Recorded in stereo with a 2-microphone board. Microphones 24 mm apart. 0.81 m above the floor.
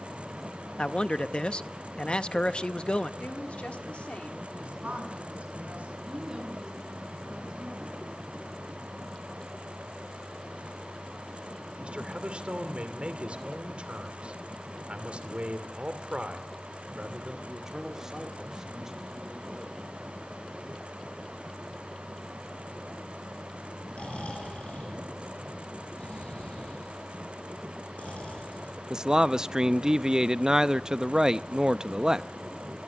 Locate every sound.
0.8 s a man speaking: 40° left (ahead or behind), 0.8 m
3.2 s a woman speaking: 70° left (ahead or behind), 2.5 m
4.6 s a woman speaking: 65° right (ahead or behind), 7.5 m
6.1 s a woman speaking: 30° right (ahead or behind), 8 m
11.8 s a man speaking: 55° right (ahead or behind), 2.5 m
17.5 s a man speaking: 25° right (ahead or behind), 2.5 m
23.9 s snoring: 60° left (ahead or behind), 9 m
28.9 s a man speaking: 30° right (ahead or behind), 0.5 m